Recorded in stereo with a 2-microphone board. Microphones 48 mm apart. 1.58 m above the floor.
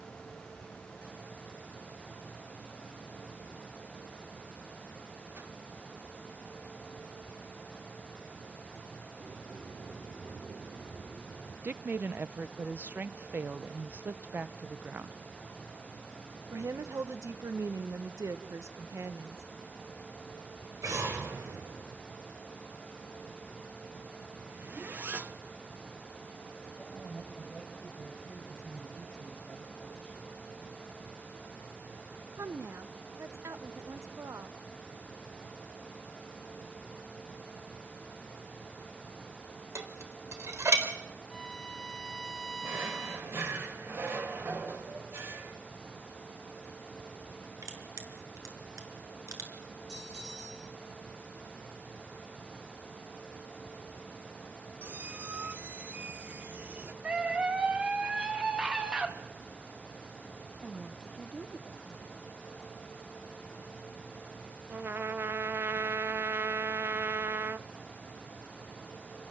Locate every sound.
5.3 s a whoosh: 45° right (ahead or behind), 1.6 m
9.2 s a sliding door: 75° right (ahead or behind), 5 m
11.6 s a woman speaking: 40° right (ahead or behind), 0.8 m
16.5 s a woman speaking: 75° right (ahead or behind), 1.7 m
20.8 s an explosion: 80° right, 6.5 m
24.5 s a zipper: 40° right (ahead or behind), 1.4 m
26.8 s a woman speaking: 20° left (ahead or behind), 9 m
32.4 s a woman speaking: 70° right (ahead or behind), 1.4 m
39.8 s dishes clattering: 65° right (ahead or behind), 4 m
41.3 s a violin: 5° left (ahead or behind), 1.3 m
42.6 s a drawer: 50° right (ahead or behind), 4 m
47.6 s crushing: 70° right (ahead or behind), 6.5 m
49.9 s a bell: 15° left (ahead or behind), 5 m
54.8 s a squeak: 35° right (ahead or behind), 0.6 m
57.0 s a scream: 20° right (ahead or behind), 3 m
60.6 s a woman speaking: 10° left (ahead or behind), 0.9 m
64.7 s a trumpet: 45° right (ahead or behind), 1.2 m